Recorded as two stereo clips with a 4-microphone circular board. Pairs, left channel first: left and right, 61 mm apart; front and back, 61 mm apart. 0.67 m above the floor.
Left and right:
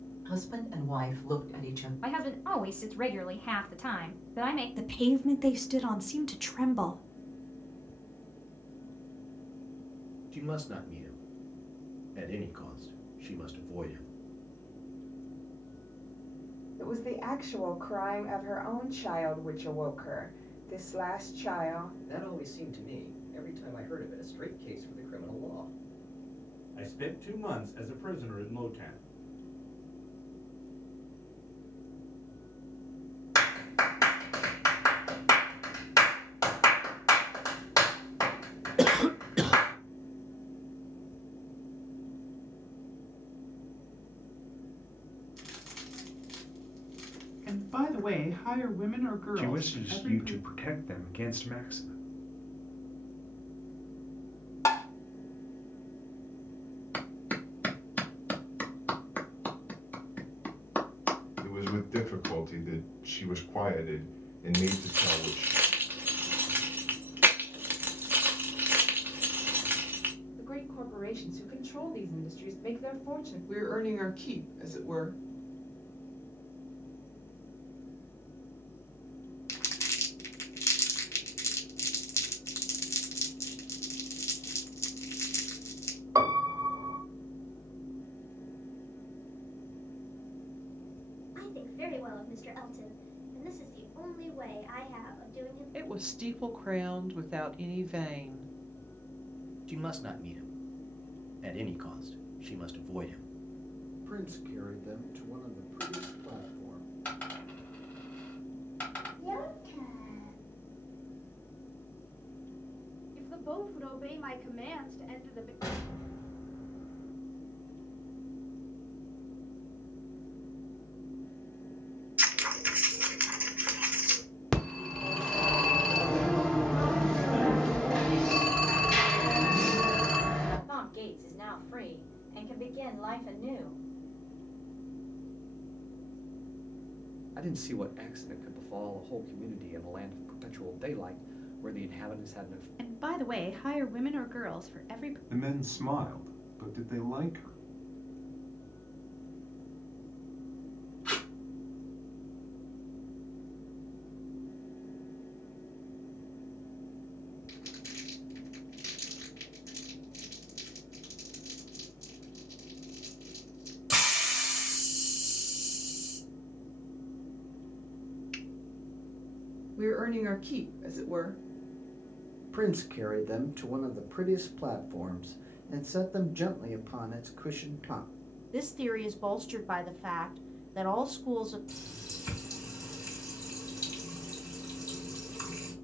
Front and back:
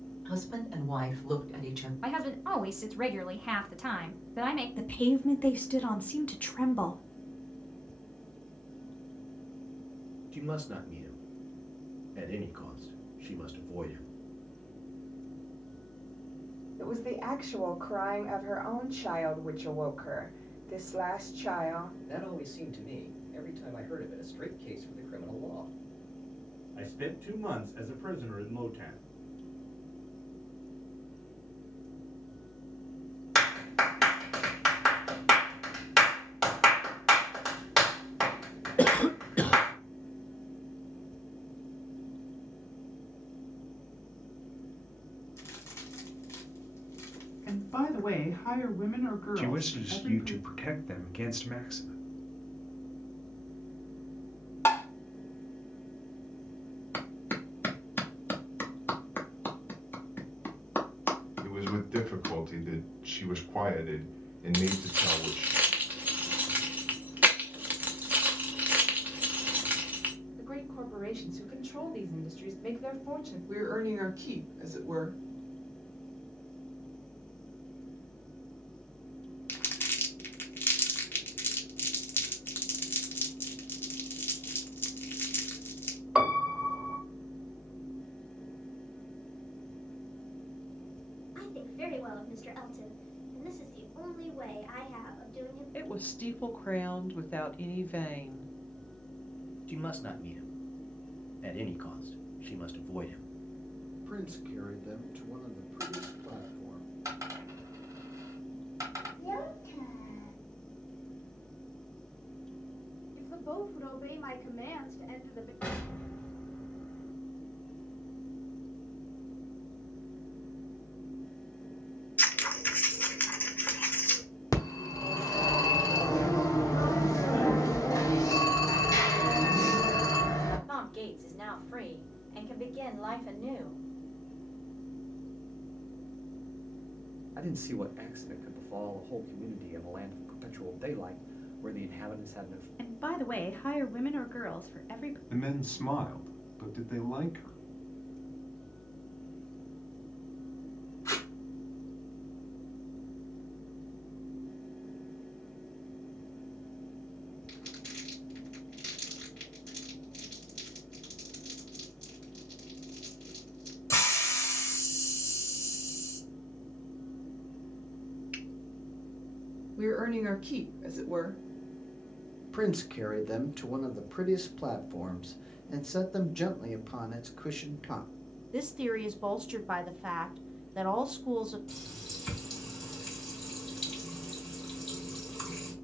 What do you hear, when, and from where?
0.2 s a woman speaking: 75° left, 2.5 m; by 1.9 s 105° left, 1.8 m
2.0 s a woman speaking: 105° left, 0.7 m
4.8 s a woman speaking: 5° left, 0.6 m
10.3 s a man speaking: 155° right, 0.8 m
16.8 s a woman speaking: 105° left, 1.7 m
22.1 s a man speaking: 65° left, 2 m
26.8 s a man speaking: 130° left, 1.8 m
33.4 s a clap: 85° left, 2 m
38.8 s a cough: 20° right, 0.5 m
45.4 s a crack: 10° left, 1.6 m
47.5 s a woman speaking: straight ahead, 1.4 m
49.4 s a man speaking: 70° left, 0.7 m
54.6 s tapping: 50° left, 0.6 m
56.9 s a clap: 40° left, 0.7 m
61.4 s a man speaking: 105° left, 1.3 m
64.5 s keys jangling: 130° right, 0.7 m
70.4 s a woman speaking: 90° left, 1.9 m
73.5 s a woman speaking: 165° left, 1.7 m
79.5 s crumpling: 55° left, 0.8 m
86.2 s a piano: 110° right, 0.9 m
91.3 s a woman speaking: 85° left, 2.5 m
95.7 s a woman speaking: 30° right, 0.5 m
99.7 s a man speaking: 25° right, 0.6 m
103.9 s a man speaking: 125° right, 1.1 m
105.8 s a dropped coin: 150° left, 1.7 m
109.2 s a child speaking: 45° left, 1.5 m
113.2 s a woman speaking: 20° left, 1.2 m
115.6 s an explosion: 70° left, 1.9 m
122.2 s scissors: 40° right, 0.5 m
124.5 s a phone ringing: 10° left, 0.7 m
130.7 s a woman speaking: 80° left, 2.5 m
137.4 s a man speaking: 160° right, 0.6 m
142.8 s a woman speaking: 20° right, 0.6 m
145.3 s a man speaking: 60° right, 0.9 m
151.1 s tape being pulled: 20° left, 1.0 m
157.5 s crumpling: 70° left, 2.5 m
163.9 s a hiss: 5° right, 0.9 m
168.3 s a finger snap: 155° left, 0.5 m
169.8 s a woman speaking: 125° right, 0.8 m
172.4 s a man speaking: 80° right, 0.7 m
178.5 s a woman speaking: 135° right, 0.5 m
181.7 s a running tap: 85° left, 2.5 m